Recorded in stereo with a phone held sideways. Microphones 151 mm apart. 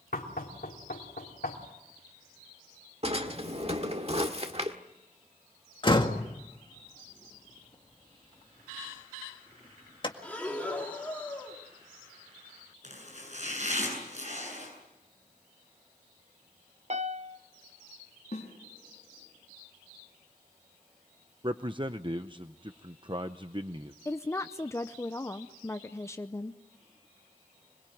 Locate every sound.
0.1 s knocking: 80° left, 3.5 m
3.0 s a drawer: 40° right (ahead or behind), 1.5 m
5.8 s a door slam: 35° left (ahead or behind), 1.9 m
10.2 s breathing: 10° left (ahead or behind), 4 m
12.8 s chopping: 50° right (ahead or behind), 8.5 m
16.9 s a piano: 50° right (ahead or behind), 0.9 m
18.3 s a snare drum: 50° left (ahead or behind), 4.5 m
21.4 s a man speaking: 35° right (ahead or behind), 0.7 m
24.1 s a woman speaking: 20° left (ahead or behind), 0.8 m